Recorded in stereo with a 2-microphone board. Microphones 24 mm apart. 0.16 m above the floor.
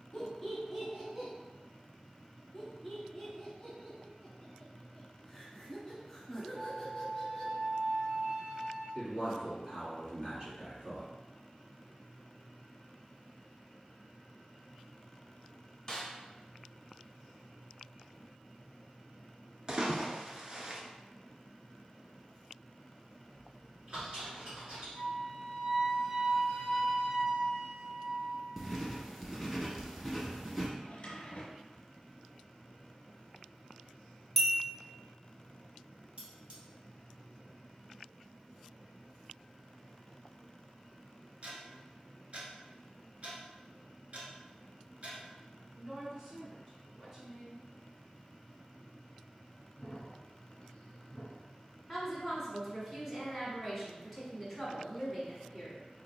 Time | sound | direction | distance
0.1 | laughter | 25° left (ahead or behind) | 1.3 m
2.5 | laughter | 10° left (ahead or behind) | 1.4 m
6.5 | a flute | 30° right (ahead or behind) | 1.4 m
8.9 | a man speaking | 35° right (ahead or behind) | 1.7 m
15.9 | a snare drum | 20° left (ahead or behind) | 1.3 m
19.7 | a splash | 30° right (ahead or behind) | 0.5 m
23.4 | chewing | 50° right (ahead or behind) | 1.8 m
24.9 | a flute | 30° right (ahead or behind) | 1.2 m
28.6 | writing | 10° right (ahead or behind) | 0.8 m
30.8 | a drawer | 45° left (ahead or behind) | 0.8 m
34.4 | a bell | 10° left (ahead or behind) | 0.6 m
36.2 | cutlery clinking | 40° right (ahead or behind) | 1.2 m
41.4 | ticking | 50° right (ahead or behind) | 0.9 m
45.7 | a woman speaking | 15° right (ahead or behind) | 1.1 m
49.8 | a crack | 40° left (ahead or behind) | 1.0 m
51.9 | a woman speaking | 5° right (ahead or behind) | 1.2 m